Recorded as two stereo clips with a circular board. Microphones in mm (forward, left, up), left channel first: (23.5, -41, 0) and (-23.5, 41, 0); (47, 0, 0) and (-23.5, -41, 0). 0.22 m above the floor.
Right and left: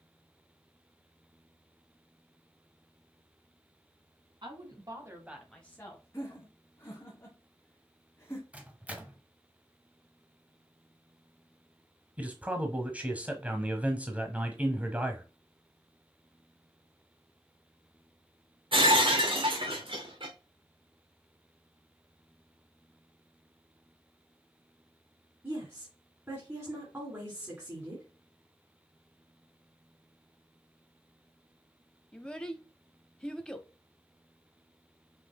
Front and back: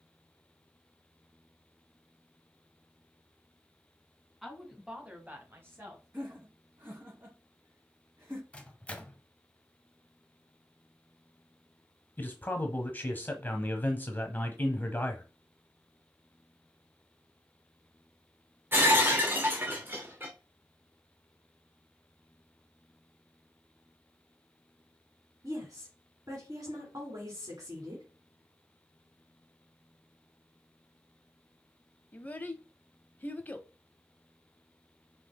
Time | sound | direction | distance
4.4 | a woman speaking | 120° left | 1.9 m
6.1 | laughter | 100° right | 1.3 m
8.5 | a microwave | 75° left | 0.9 m
12.2 | a man speaking | 65° left | 1.0 m
18.7 | breaking glass | 145° left | 1.4 m
25.4 | a woman speaking | straight behind | 2.5 m
32.1 | a child speaking | 5° left | 0.5 m